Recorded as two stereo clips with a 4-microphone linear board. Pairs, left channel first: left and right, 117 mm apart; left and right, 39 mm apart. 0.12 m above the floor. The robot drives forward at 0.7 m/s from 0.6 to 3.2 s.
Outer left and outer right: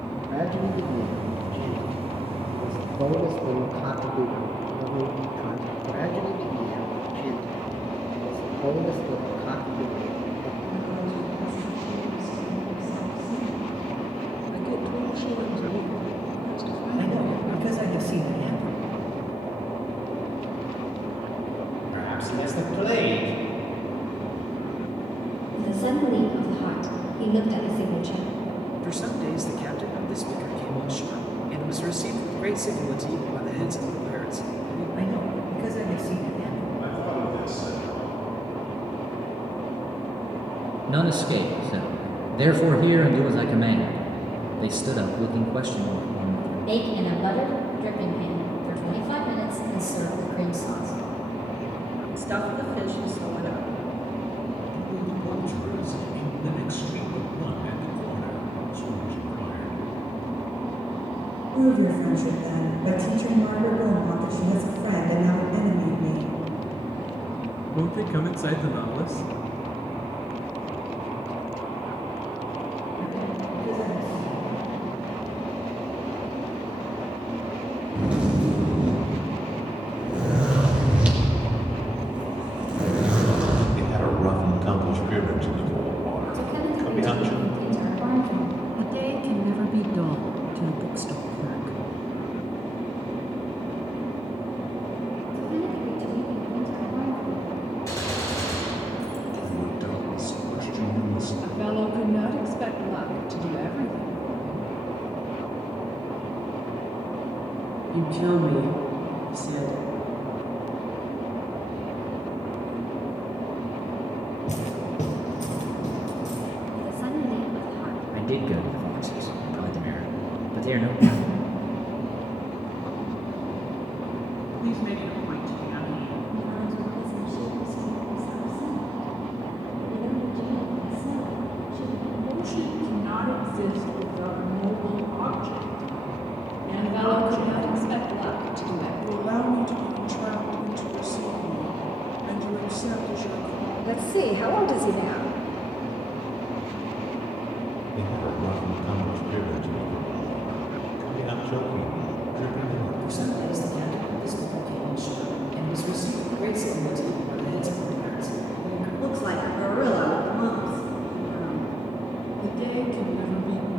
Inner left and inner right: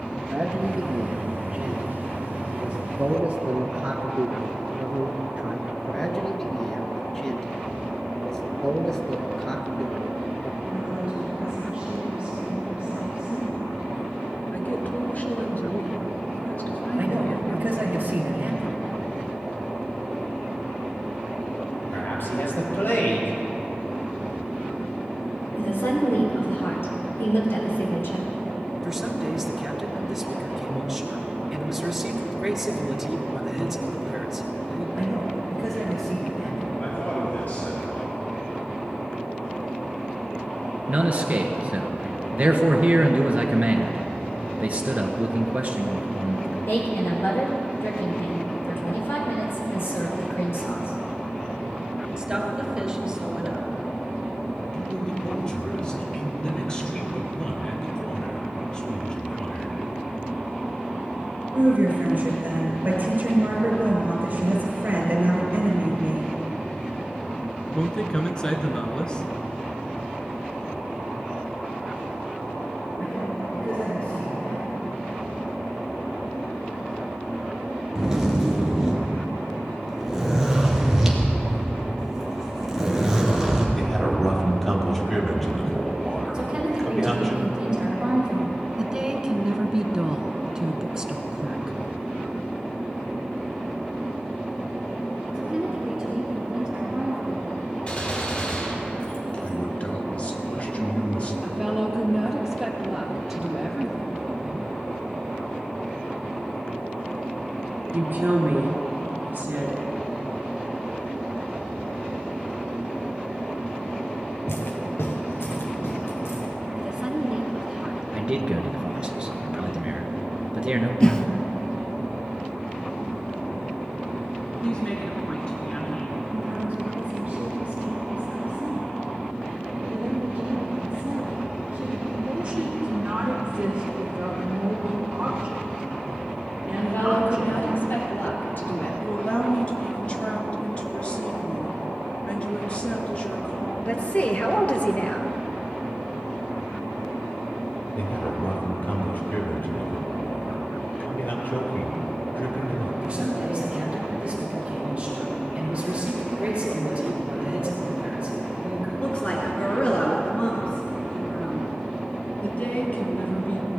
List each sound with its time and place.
0.3 s a man speaking: 25° right (ahead or behind), 2.5 m; by 6.1 s 40° right (ahead or behind), 1.4 m
5.9 s a man speaking: 15° left (ahead or behind), 1.8 m
10.6 s a woman speaking: 35° right (ahead or behind), 3.5 m
14.5 s a woman speaking: 50° left (ahead or behind), 2.5 m
17.0 s a man speaking: 60° right (ahead or behind), 2.5 m
21.9 s a man speaking: 70° left (ahead or behind), 5 m
25.5 s a woman speaking: 80° left, 6.5 m
28.8 s a man speaking: 5° right (ahead or behind), 2.5 m
35.0 s a man speaking: centre (ahead or behind), 6.5 m
36.8 s a man speaking: 50° left (ahead or behind), 2.5 m
40.9 s a man speaking: 40° right (ahead or behind), 1.7 m
46.7 s a woman speaking: 75° left (ahead or behind), 6.5 m
52.2 s a woman speaking: 20° right (ahead or behind), 3 m
54.7 s a man speaking: 20° left (ahead or behind), 3.5 m
61.5 s a woman speaking: 50° right (ahead or behind), 6.5 m
67.7 s a man speaking: 25° left (ahead or behind), 1.3 m
73.0 s a man speaking: 35° left (ahead or behind), 6 m
78.0 s a zipper: 10° right (ahead or behind), 3 m
83.8 s a man speaking: centre (ahead or behind), 3 m
86.3 s a woman speaking: 25° right (ahead or behind), 5.5 m
88.8 s a woman speaking: 20° right (ahead or behind), 1.2 m
95.3 s a woman speaking: 25° right (ahead or behind), 2.5 m
97.9 s a gunshot: 30° left (ahead or behind), 3.5 m
99.4 s a man speaking: 35° left (ahead or behind), 1.8 m
101.4 s a woman speaking: centre (ahead or behind), 2.5 m
107.9 s a woman speaking: 60° right (ahead or behind), 4 m
114.5 s footsteps: 75° left (ahead or behind), 2.5 m; by 116.5 s 85° left, 4.5 m
116.7 s a woman speaking: 20° right (ahead or behind), 1.8 m
118.1 s a man speaking: 25° right (ahead or behind), 1.5 m
121.0 s a whoosh: 20° left (ahead or behind), 1.0 m
124.6 s a woman speaking: 30° left (ahead or behind), 1.6 m
126.3 s a woman speaking: 45° right (ahead or behind), 2.5 m
132.2 s a woman speaking: 30° right (ahead or behind), 5.5 m
136.8 s a woman speaking: 60° left (ahead or behind), 3.5 m
139.0 s a woman speaking: 35° left (ahead or behind), 2 m
143.8 s a woman speaking: 40° left (ahead or behind), 1.9 m
148.0 s a man speaking: 55° left (ahead or behind), 3.5 m
153.0 s a man speaking: 35° right (ahead or behind), 4 m
159.0 s a woman speaking: 40° left (ahead or behind), 2.0 m
162.4 s a woman speaking: 45° left (ahead or behind), 3 m